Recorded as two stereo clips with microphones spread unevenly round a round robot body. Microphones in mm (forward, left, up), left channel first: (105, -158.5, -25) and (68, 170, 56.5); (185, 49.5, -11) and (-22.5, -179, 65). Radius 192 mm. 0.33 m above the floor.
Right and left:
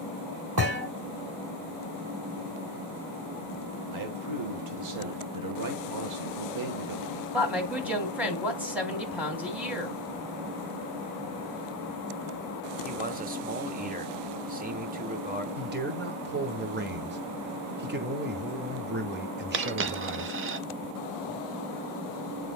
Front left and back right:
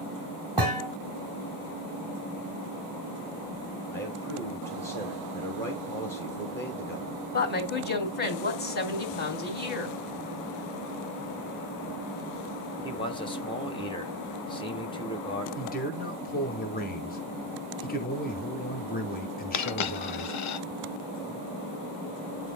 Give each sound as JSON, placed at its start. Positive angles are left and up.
{"t": 0.6, "sound": "a thud", "azimuth_deg": 150, "distance_m": 1.5}
{"t": 3.9, "sound": "a man speaking", "azimuth_deg": 110, "distance_m": 1.4}
{"t": 7.3, "sound": "a woman speaking", "azimuth_deg": 5, "distance_m": 2.5}
{"t": 12.8, "sound": "a man speaking", "azimuth_deg": 30, "distance_m": 1.2}
{"t": 15.6, "sound": "a man speaking", "azimuth_deg": 35, "distance_m": 1.2}
{"t": 19.5, "sound": "a dropped coin", "azimuth_deg": 35, "distance_m": 0.7}